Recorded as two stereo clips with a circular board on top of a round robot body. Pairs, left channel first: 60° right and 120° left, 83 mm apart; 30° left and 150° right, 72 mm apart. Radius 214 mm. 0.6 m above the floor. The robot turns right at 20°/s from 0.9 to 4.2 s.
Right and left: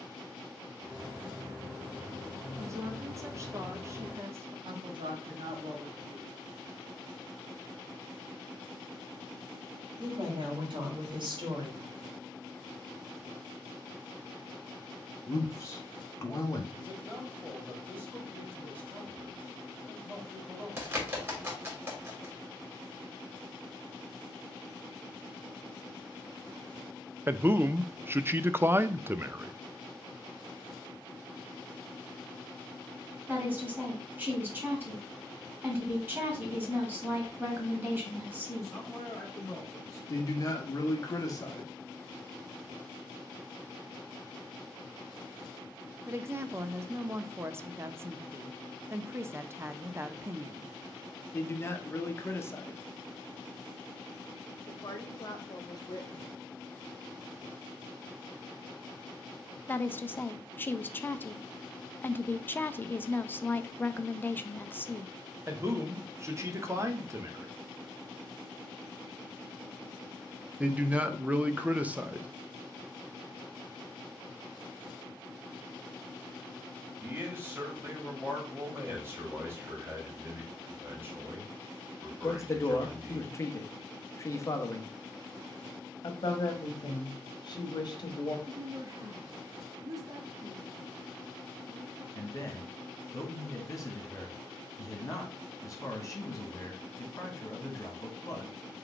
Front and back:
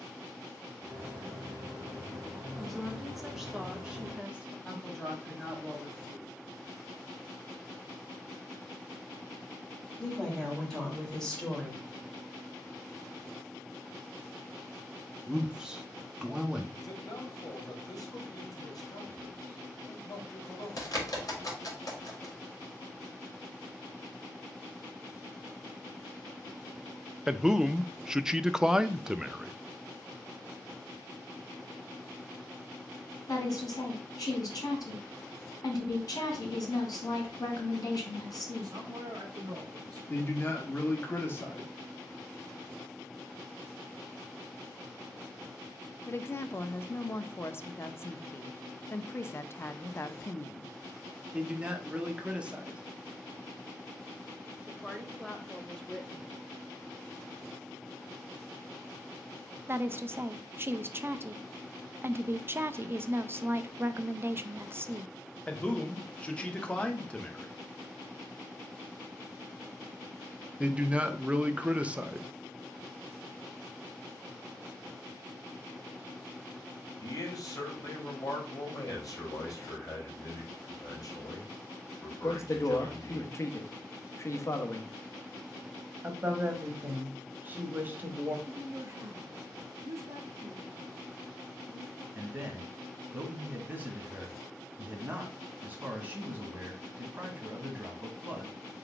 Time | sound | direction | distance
2.6 | a woman speaking | 115° left | 1.3 m
4.7 | a woman speaking | 120° left | 2 m
10.0 | a woman speaking | 115° left | 2 m
15.3 | a man speaking | 75° right | 1.0 m
16.8 | a man speaking | 55° left | 2.5 m
20.8 | a bird | 60° left | 2.5 m
27.3 | a man speaking | 140° left | 0.5 m
33.3 | a woman speaking | 55° left | 2.5 m
38.6 | a man speaking | 145° right | 1.4 m
40.1 | a man speaking | 25° right | 1.3 m
46.1 | a woman speaking | 70° left | 0.7 m
51.3 | a man speaking | 85° right | 1.1 m
54.7 | a woman speaking | 50° right | 1.4 m
59.7 | a woman speaking | 110° right | 0.7 m
65.5 | a man speaking | 95° left | 1.2 m
70.6 | a man speaking | 165° left | 0.8 m
77.0 | a man speaking | 55° left | 2.5 m
82.2 | a man speaking | 10° right | 1.1 m
86.0 | a woman speaking | 90° right | 1.1 m
88.5 | a woman speaking | 165° left | 1.4 m
92.2 | a man speaking | 95° right | 1.5 m